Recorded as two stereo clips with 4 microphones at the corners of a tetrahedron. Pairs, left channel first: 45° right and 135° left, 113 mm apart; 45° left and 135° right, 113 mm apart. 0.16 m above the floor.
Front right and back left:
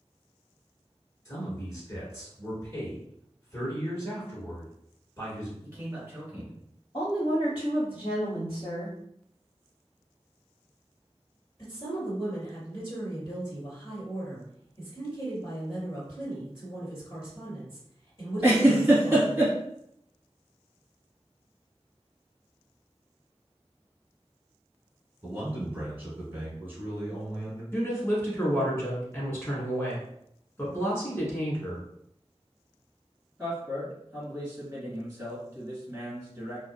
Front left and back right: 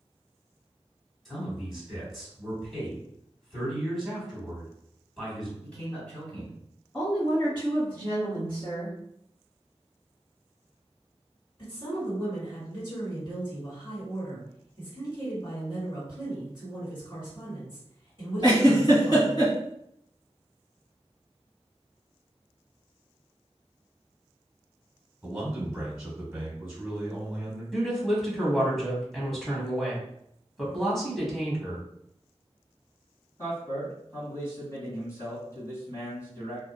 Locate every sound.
1.2 s a man speaking: 45° right, 1.9 m
5.6 s a man speaking: 105° left, 1.5 m
6.9 s a woman speaking: 20° right, 1.8 m
11.6 s a woman speaking: straight ahead, 2.0 m
18.4 s a giggle: 70° left, 1.6 m
25.2 s a man speaking: 170° left, 1.4 m
27.7 s a woman speaking: 45° right, 1.1 m
33.4 s a man speaking: 75° left, 1.7 m